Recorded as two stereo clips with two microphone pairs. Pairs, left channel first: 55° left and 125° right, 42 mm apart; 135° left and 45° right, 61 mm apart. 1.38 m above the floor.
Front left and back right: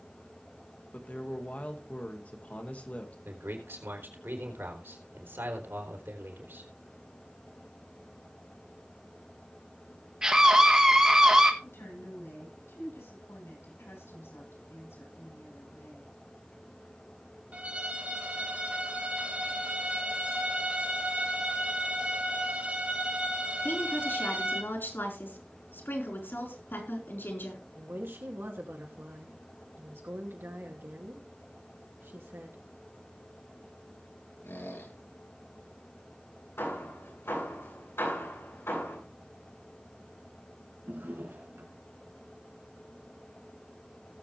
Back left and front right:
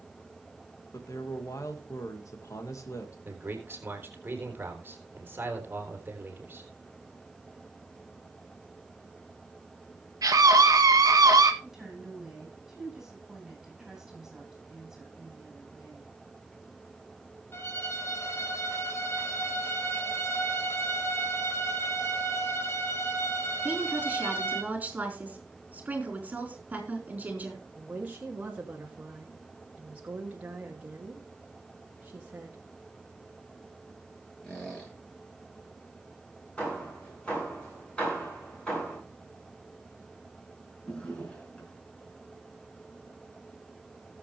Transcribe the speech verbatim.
But there were wild words upon his lips. The Greeks marched breathing crowds in silent awe of their leaders. He turned away, too disappointed to trust himself to answer any other way. Peel cut a shad into large slices, sprinkle with salt, pepper, and ginger. And when she was a butterfly and was going to die again, she said,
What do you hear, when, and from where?
0.9 s a man speaking: 110° left, 2 m
3.2 s a man speaking: 100° right, 3.5 m
10.2 s a scream: 60° right, 1.6 m
11.6 s a woman speaking: 45° left, 9.5 m
17.5 s a violin: straight behind, 2.5 m
23.6 s a woman speaking: 25° left, 4.5 m
27.8 s a woman speaking: 105° right, 2.5 m
34.4 s a squeak: 60° left, 9 m
36.6 s hammering: 65° left, 9.5 m
40.9 s a drawer: 150° right, 5 m